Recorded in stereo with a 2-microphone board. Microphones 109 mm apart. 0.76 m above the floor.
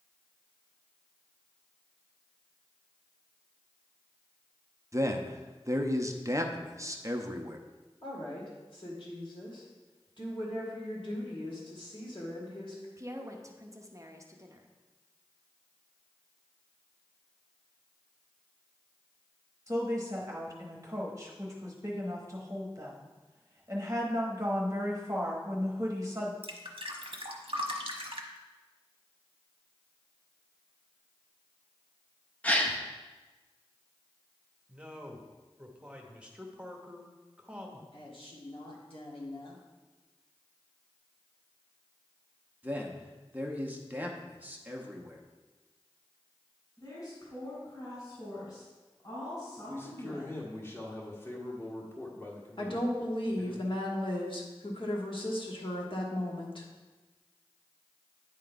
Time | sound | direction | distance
4.9 | a man speaking | 30° right (ahead or behind) | 0.6 m
8.0 | a woman speaking | 55° left (ahead or behind) | 1.8 m
13.0 | a woman speaking | 30° right (ahead or behind) | 0.7 m
19.7 | a woman speaking | 30° right (ahead or behind) | 0.9 m
26.4 | dripping | 60° right (ahead or behind) | 1.0 m
32.4 | a gasp | 15° left (ahead or behind) | 0.7 m
34.7 | a man speaking | 10° right (ahead or behind) | 1.0 m
37.9 | a man speaking | 65° left (ahead or behind) | 1.9 m
42.6 | a man speaking | 15° right (ahead or behind) | 1.0 m
46.8 | a woman speaking | 40° left (ahead or behind) | 3 m
49.6 | a man speaking | 25° left (ahead or behind) | 1.5 m
52.6 | a woman speaking | 55° left (ahead or behind) | 1.2 m